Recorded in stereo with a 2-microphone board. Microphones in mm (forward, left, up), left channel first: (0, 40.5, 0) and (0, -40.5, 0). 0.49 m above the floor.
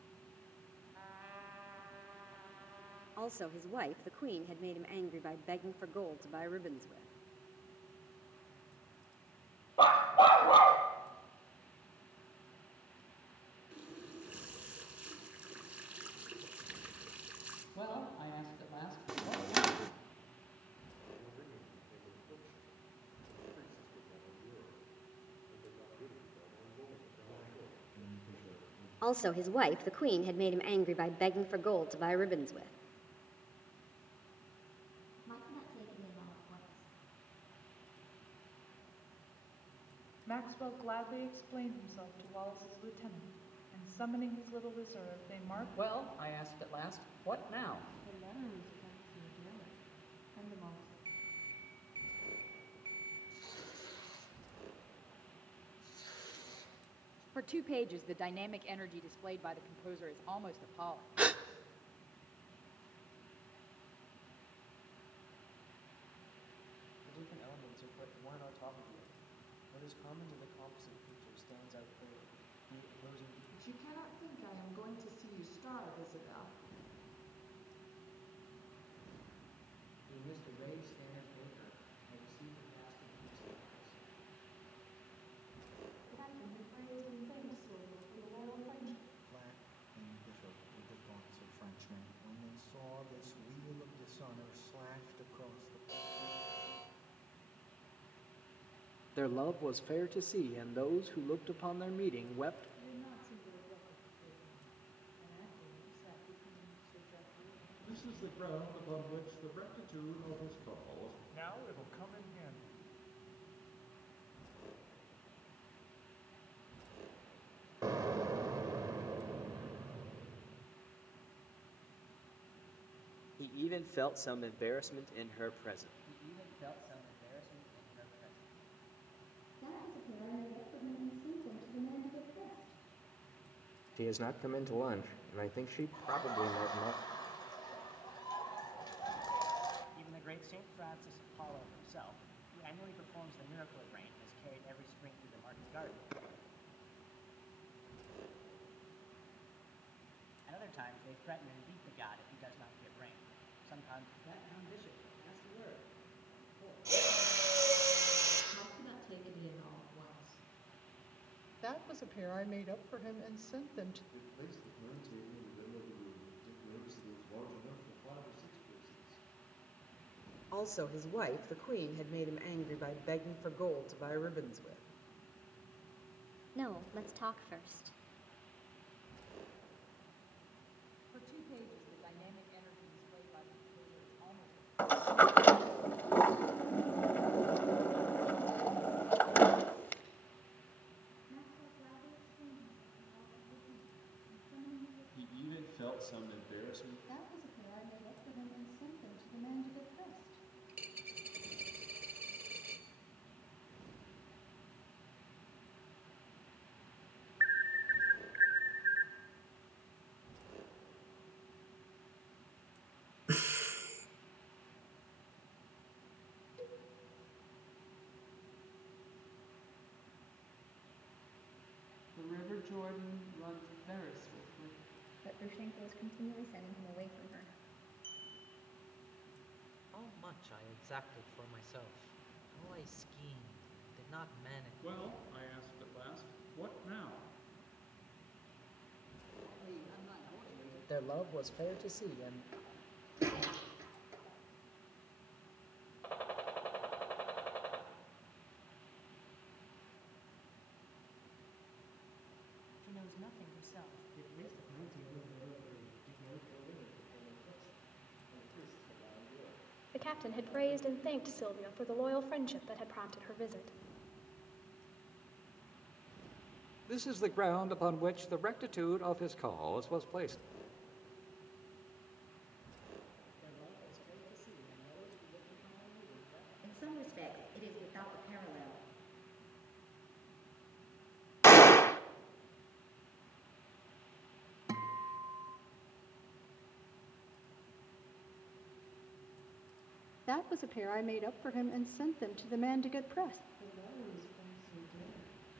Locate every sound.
0.9 s a trumpet: 20° right (ahead or behind), 4 m
3.2 s a woman speaking: 25° right (ahead or behind), 0.8 m
9.8 s a dog barking: 70° left (ahead or behind), 3 m
13.7 s a running tap: 15° right (ahead or behind), 3 m
17.8 s a man speaking: 70° left (ahead or behind), 3.5 m
19.1 s a crack: 5° right (ahead or behind), 0.8 m
21.2 s a man speaking: 20° right (ahead or behind), 10 m
27.2 s a man speaking: 25° left (ahead or behind), 8.5 m
29.0 s a woman speaking: 15° left (ahead or behind), 1.0 m
35.3 s a woman speaking: 60° left (ahead or behind), 4.5 m
40.3 s a woman speaking: 25° left (ahead or behind), 3 m
45.8 s a man speaking: 35° left (ahead or behind), 2.5 m
48.0 s a woman speaking: 15° right (ahead or behind), 2.5 m
51.0 s an alarm clock: 65° right (ahead or behind), 2 m
53.3 s tearing paper: 60° left (ahead or behind), 7.5 m
57.4 s a woman speaking: 15° right (ahead or behind), 0.7 m
61.2 s a gasp: 15° right (ahead or behind), 0.9 m
67.1 s a man speaking: 65° left (ahead or behind), 3 m
73.5 s a woman speaking: 45° left (ahead or behind), 6 m
80.0 s a man speaking: 60° left (ahead or behind), 9.5 m
86.1 s a woman speaking: 40° right (ahead or behind), 4 m
89.2 s a man speaking: 35° right (ahead or behind), 2.5 m
95.9 s a buzzer: 40° left (ahead or behind), 2 m
99.2 s a man speaking: 20° left (ahead or behind), 1.1 m
102.8 s a woman speaking: 50° left (ahead or behind), 7.5 m
107.8 s a man speaking: 70° left (ahead or behind), 5 m
111.3 s a man speaking: 25° left (ahead or behind), 3 m
117.8 s an explosion: 45° right (ahead or behind), 1.0 m
123.4 s a man speaking: 35° left (ahead or behind), 0.8 m
126.1 s a man speaking: 25° right (ahead or behind), 3 m
129.6 s a woman speaking: 85° left, 5.5 m
134.0 s a man speaking: 45° left (ahead or behind), 1.3 m
135.9 s laughter: 65° left (ahead or behind), 2 m
139.9 s a man speaking: 15° left (ahead or behind), 3 m
146.1 s a clap: 10° right (ahead or behind), 4.5 m
150.5 s a man speaking: 25° right (ahead or behind), 2.5 m
154.2 s a man speaking: 40° left (ahead or behind), 7 m
156.8 s a drill: 35° right (ahead or behind), 7 m
158.5 s a woman speaking: 75° left (ahead or behind), 7.5 m
161.6 s a woman speaking: 10° left (ahead or behind), 1.6 m
164.1 s a man speaking: 60° left (ahead or behind), 9 m
170.5 s a woman speaking: 40° left (ahead or behind), 1.4 m
176.6 s a woman speaking: 20° right (ahead or behind), 0.9 m
181.1 s a woman speaking: 35° right (ahead or behind), 3.5 m
184.8 s a sliding door: 25° left (ahead or behind), 1.0 m
191.3 s a woman speaking: 25° right (ahead or behind), 6.5 m
195.2 s a man speaking: 75° left (ahead or behind), 2.5 m
197.1 s a woman speaking: 65° left (ahead or behind), 3 m
200.7 s a dropped coin: 20° right (ahead or behind), 3 m
207.4 s an alarm: 40° right (ahead or behind), 1.0 m
213.3 s breathing: 30° right (ahead or behind), 0.8 m
216.6 s a cowbell: 20° left (ahead or behind), 2 m
222.2 s a woman speaking: 5° left (ahead or behind), 3 m
225.2 s a woman speaking: 25° left (ahead or behind), 8 m
228.0 s a clink: 25° left (ahead or behind), 3 m
229.9 s a man speaking: 5° left (ahead or behind), 1.7 m
234.8 s a man speaking: 15° left (ahead or behind), 5 m
239.4 s a man speaking: 30° right (ahead or behind), 5.5 m
240.9 s a man speaking: 60° left (ahead or behind), 1.5 m
242.5 s a door slam: 30° right (ahead or behind), 5 m
246.0 s a gunshot: 25° left (ahead or behind), 2.5 m
252.8 s a woman speaking: 25° left (ahead or behind), 3.5 m
254.2 s a man speaking: 15° right (ahead or behind), 5 m
256.5 s a man speaking: 45° left (ahead or behind), 10 m
259.9 s a woman speaking: 10° left (ahead or behind), 2 m
266.9 s a man speaking: 5° left (ahead or behind), 1.0 m
273.4 s a man speaking: 45° left (ahead or behind), 8 m
276.6 s a woman speaking: 20° right (ahead or behind), 7 m
281.4 s a gunshot: 35° left (ahead or behind), 0.6 m
284.7 s a guitar: 50° right (ahead or behind), 1.3 m
290.3 s a woman speaking: 20° left (ahead or behind), 1.1 m
293.6 s a woman speaking: 50° left (ahead or behind), 9 m